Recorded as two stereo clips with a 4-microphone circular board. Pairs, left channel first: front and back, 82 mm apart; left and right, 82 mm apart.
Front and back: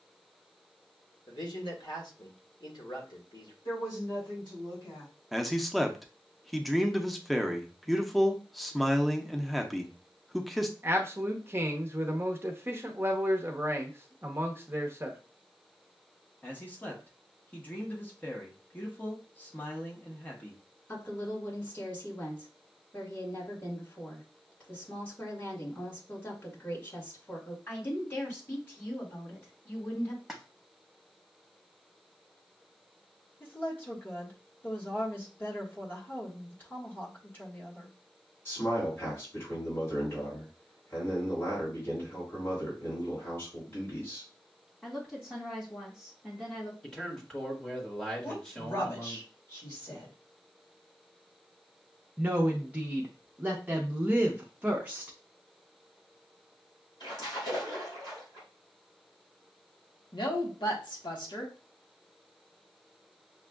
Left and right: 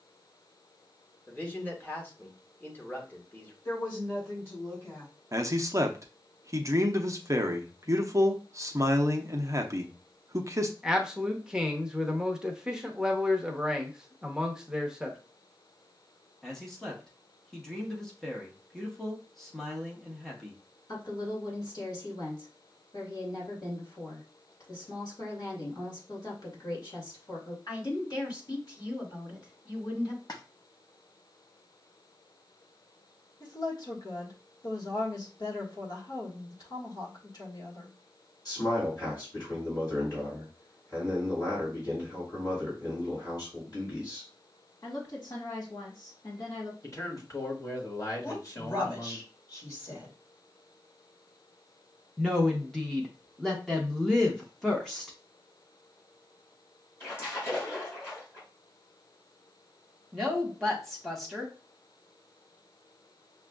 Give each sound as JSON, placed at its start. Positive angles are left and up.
{"t": 1.3, "sound": "a man speaking", "azimuth_deg": 25, "distance_m": 1.6}
{"t": 3.6, "sound": "a woman speaking", "azimuth_deg": 30, "distance_m": 3.0}
{"t": 5.3, "sound": "a man speaking", "azimuth_deg": -90, "distance_m": 0.6}
{"t": 10.8, "sound": "a man speaking", "azimuth_deg": -160, "distance_m": 0.7}
{"t": 16.4, "sound": "a man speaking", "azimuth_deg": 15, "distance_m": 1.0}
{"t": 20.9, "sound": "a woman speaking", "azimuth_deg": 60, "distance_m": 2.5}
{"t": 27.7, "sound": "a woman speaking", "azimuth_deg": 55, "distance_m": 2.0}
{"t": 30.3, "sound": "a splash", "azimuth_deg": 95, "distance_m": 0.8}
{"t": 33.4, "sound": "a woman speaking", "azimuth_deg": 65, "distance_m": 1.4}
{"t": 38.5, "sound": "a man speaking", "azimuth_deg": 50, "distance_m": 3.0}
{"t": 44.8, "sound": "a woman speaking", "azimuth_deg": 75, "distance_m": 1.2}
{"t": 46.8, "sound": "a man speaking", "azimuth_deg": 80, "distance_m": 1.4}
{"t": 48.2, "sound": "a woman speaking", "azimuth_deg": 50, "distance_m": 2.5}
{"t": 52.2, "sound": "a woman speaking", "azimuth_deg": 170, "distance_m": 0.8}
{"t": 57.0, "sound": "a splash", "azimuth_deg": 30, "distance_m": 2.5}
{"t": 60.1, "sound": "a woman speaking", "azimuth_deg": 5, "distance_m": 1.5}